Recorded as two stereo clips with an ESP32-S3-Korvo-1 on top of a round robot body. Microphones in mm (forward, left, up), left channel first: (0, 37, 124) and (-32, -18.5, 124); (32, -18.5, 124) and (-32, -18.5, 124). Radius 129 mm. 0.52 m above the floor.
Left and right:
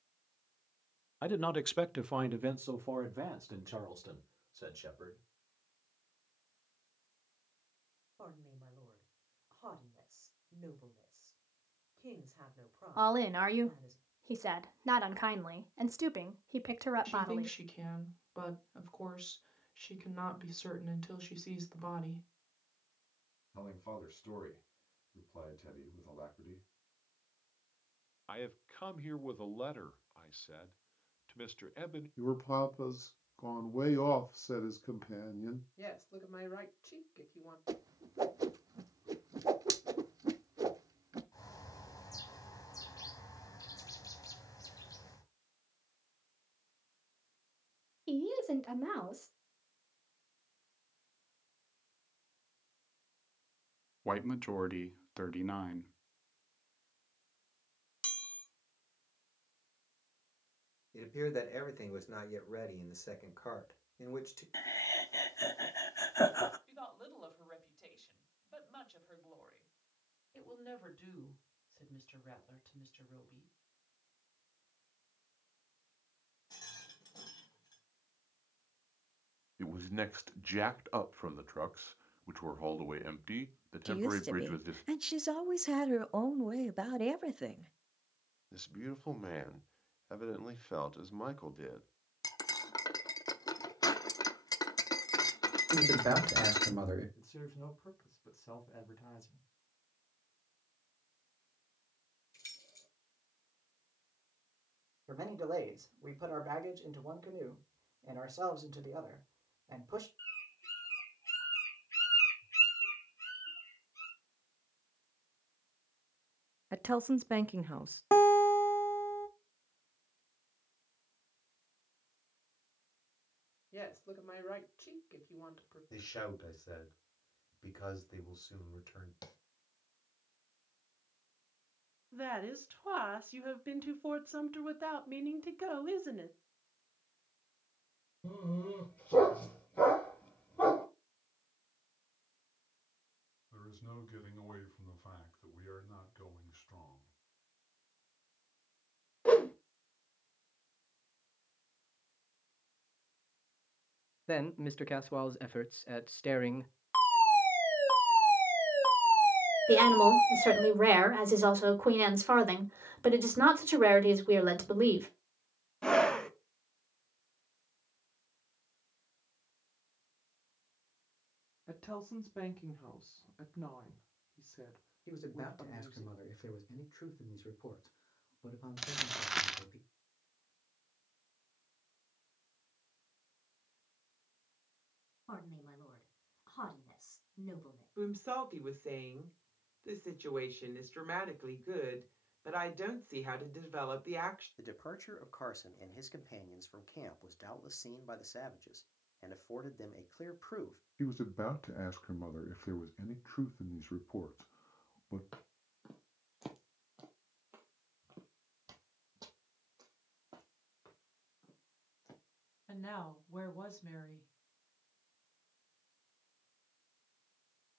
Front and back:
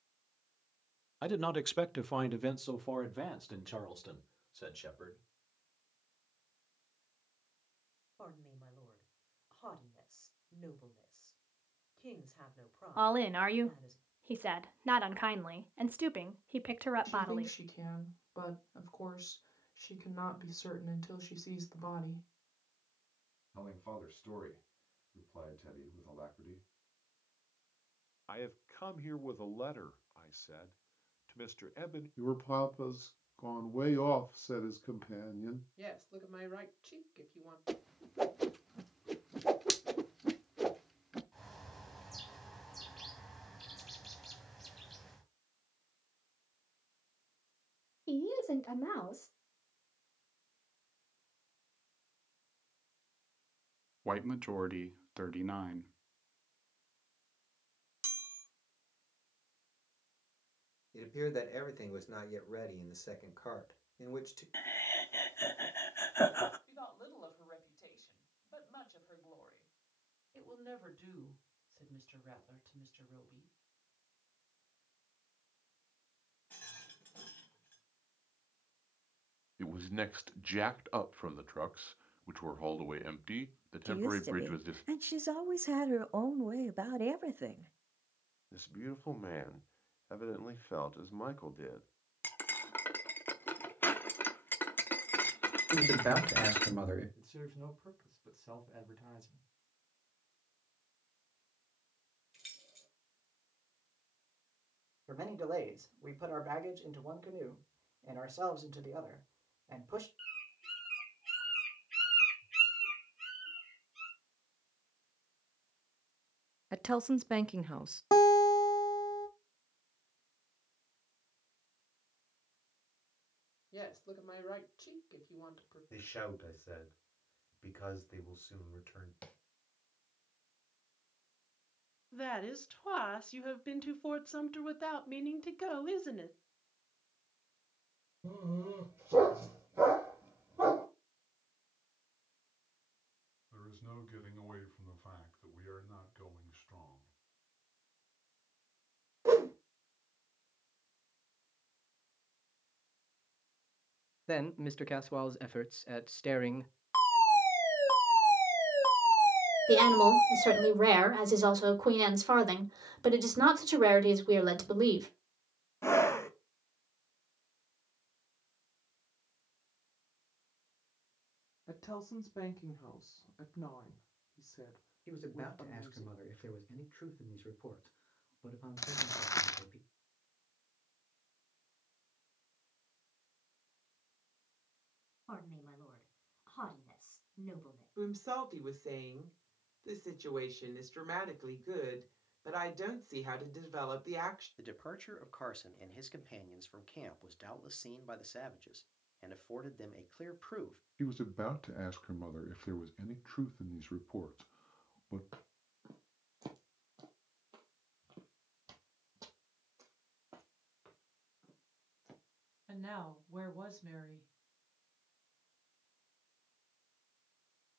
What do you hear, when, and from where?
1.2 s a man speaking: 80° left, 0.8 m; by 5.2 s 90° right, 2.5 m
8.2 s a woman speaking: 75° right, 2.5 m
13.0 s a woman speaking: 125° right, 1.0 m
17.1 s a woman speaking: 20° right, 2.5 m
23.5 s a man speaking: 70° left, 5.5 m
28.3 s a man speaking: straight ahead, 0.9 m
32.2 s a man speaking: 40° left, 0.9 m
35.8 s a woman speaking: 100° left, 2.5 m
37.7 s a whoosh: 90° right, 0.5 m
41.3 s a bird: 90° left, 1.6 m
48.1 s a woman speaking: 30° right, 1.1 m
54.0 s a man speaking: 125° left, 0.9 m
58.0 s a chime: 130° left, 1.3 m
60.9 s a man speaking: 25° left, 2.5 m
64.5 s laughter: 40° left, 1.2 m
66.7 s a woman speaking: 25° right, 3.5 m
70.3 s a woman speaking: 120° left, 5.5 m
76.5 s a rattle: 65° left, 2.5 m
79.6 s a man speaking: 130° right, 1.1 m
83.8 s a woman speaking: 165° left, 0.8 m
88.5 s a man speaking: 10° right, 1.0 m
92.2 s cutlery clinking: 60° left, 0.7 m
95.7 s a man speaking: 120° right, 3 m
97.2 s a man speaking: 100° left, 4 m
102.3 s keys jangling: 90° left, 5 m
105.1 s a man speaking: 135° right, 2.5 m
110.2 s a bird: 90° left, 3.5 m
116.7 s a woman speaking: 120° right, 0.7 m
118.1 s a guitar: 5° left, 1.1 m
123.7 s a woman speaking: 10° left, 2.5 m
125.9 s a man speaking: 55° left, 3.5 m
129.2 s tapping: 70° left, 0.8 m
132.1 s a woman speaking: 70° right, 1.5 m
138.2 s a dog barking: 125° left, 5.5 m
143.5 s a man speaking: 75° left, 5.5 m
149.2 s a whoosh: 130° left, 0.5 m
154.3 s a man speaking: 40° left, 0.7 m
156.9 s a fire alarm: 15° left, 2.5 m
159.7 s a woman speaking: 170° right, 2 m
165.8 s a scream: 15° right, 1.6 m
171.7 s a woman speaking: 10° right, 1.5 m
175.1 s a man speaking: 65° left, 2.5 m
178.8 s crumpling: 35° right, 0.6 m
185.3 s a woman speaking: 70° left, 5.5 m
188.0 s a woman speaking: 175° right, 2 m
194.6 s a man speaking: 75° left, 1.3 m
201.0 s a man speaking: 70° left, 1.1 m
205.3 s footsteps: 130° left, 1.6 m; by 210.4 s 130° right, 2 m
210.8 s footsteps: 90° left, 5 m; by 212.2 s 95° left, 3.5 m
212.7 s a woman speaking: 115° left, 4 m